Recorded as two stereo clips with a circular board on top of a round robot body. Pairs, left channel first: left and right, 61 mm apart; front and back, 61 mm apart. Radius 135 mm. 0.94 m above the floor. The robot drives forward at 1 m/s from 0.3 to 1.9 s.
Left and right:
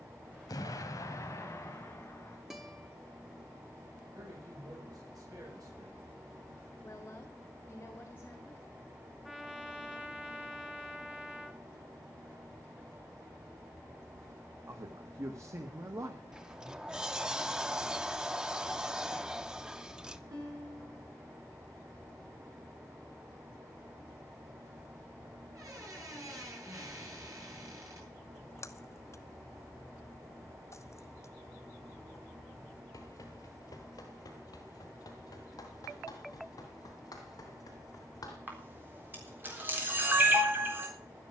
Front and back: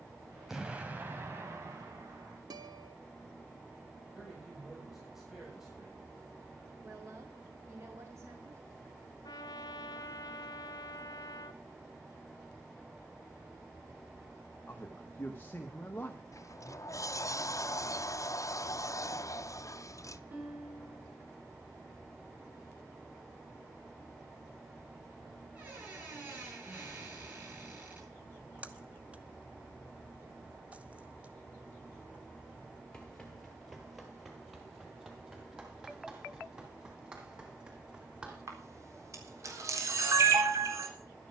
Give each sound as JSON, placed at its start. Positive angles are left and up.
{"t": 0.5, "sound": "an explosion", "azimuth_deg": 95, "distance_m": 1.4}
{"t": 2.5, "sound": "a guitar", "azimuth_deg": -175, "distance_m": 0.9}
{"t": 4.1, "sound": "a man speaking", "azimuth_deg": -95, "distance_m": 6.5}
{"t": 6.8, "sound": "a woman speaking", "azimuth_deg": 145, "distance_m": 2.5}
{"t": 9.2, "sound": "a trumpet", "azimuth_deg": -10, "distance_m": 0.6}
{"t": 14.7, "sound": "a man speaking", "azimuth_deg": -60, "distance_m": 1.3}
{"t": 16.3, "sound": "a sliding door", "azimuth_deg": -15, "distance_m": 0.8}
{"t": 20.3, "sound": "a guitar", "azimuth_deg": -120, "distance_m": 9.5}
{"t": 25.5, "sound": "a squeak", "azimuth_deg": -110, "distance_m": 9.5}
{"t": 28.2, "sound": "a splash", "azimuth_deg": 115, "distance_m": 1.2}
{"t": 32.9, "sound": "running footsteps", "azimuth_deg": 80, "distance_m": 1.2}
{"t": 38.5, "sound": "a camera shutter", "azimuth_deg": -145, "distance_m": 4.0}